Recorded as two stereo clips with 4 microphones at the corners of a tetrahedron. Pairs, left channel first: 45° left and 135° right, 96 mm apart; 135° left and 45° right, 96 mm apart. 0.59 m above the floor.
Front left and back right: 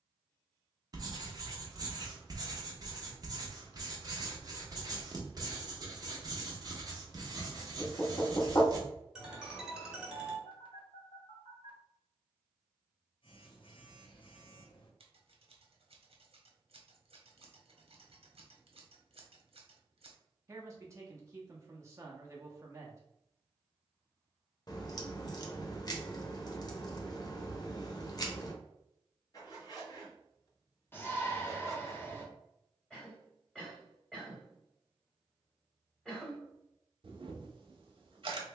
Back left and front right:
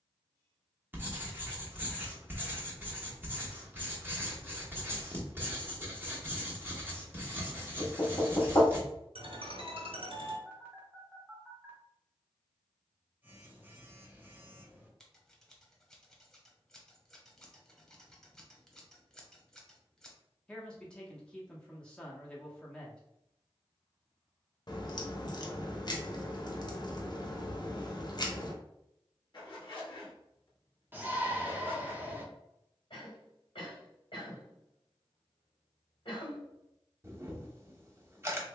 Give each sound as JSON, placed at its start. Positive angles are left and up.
{"t": 0.9, "sound": "writing", "azimuth_deg": -105, "distance_m": 1.0}
{"t": 7.8, "sound": "knocking", "azimuth_deg": 100, "distance_m": 1.3}
{"t": 9.2, "sound": "a ringtone", "azimuth_deg": -50, "distance_m": 1.3}
{"t": 10.5, "sound": "a phone buzzing", "azimuth_deg": 25, "distance_m": 1.0}
{"t": 15.0, "sound": "scissors", "azimuth_deg": -140, "distance_m": 0.9}
{"t": 20.5, "sound": "a man speaking", "azimuth_deg": -155, "distance_m": 0.7}
{"t": 24.7, "sound": "a crack", "azimuth_deg": 90, "distance_m": 0.7}
{"t": 29.3, "sound": "a zipper", "azimuth_deg": 95, "distance_m": 1.2}
{"t": 30.9, "sound": "a shout", "azimuth_deg": 0, "distance_m": 1.0}
{"t": 32.9, "sound": "a cough", "azimuth_deg": 125, "distance_m": 1.8}
{"t": 37.0, "sound": "a camera shutter", "azimuth_deg": -105, "distance_m": 0.9}